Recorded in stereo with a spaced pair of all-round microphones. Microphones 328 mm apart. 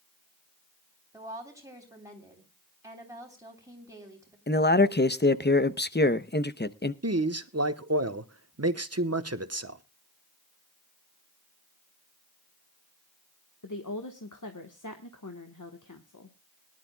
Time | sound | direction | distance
1.1 | a woman speaking | 10° right (ahead or behind) | 3.5 m
4.5 | a man speaking | 30° left (ahead or behind) | 0.8 m
7.0 | a man speaking | 50° right (ahead or behind) | 1.0 m
13.6 | a woman speaking | 65° left (ahead or behind) | 1.3 m